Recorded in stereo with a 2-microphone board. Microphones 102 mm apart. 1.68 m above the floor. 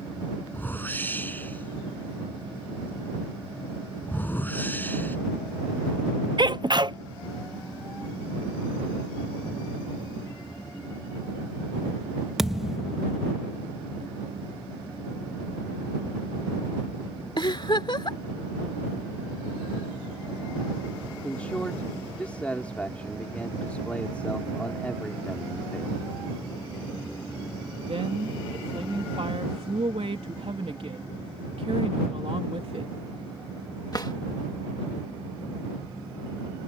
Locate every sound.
0.5 s a whoosh: 20° left (ahead or behind)
6.4 s a sneeze: 45° right (ahead or behind)
12.4 s a thud: 5° right (ahead or behind)
17.4 s a giggle: 50° left (ahead or behind)
21.2 s a man speaking: 15° left (ahead or behind)
27.9 s a woman speaking: 75° right (ahead or behind)
33.9 s a drawer: 40° left (ahead or behind)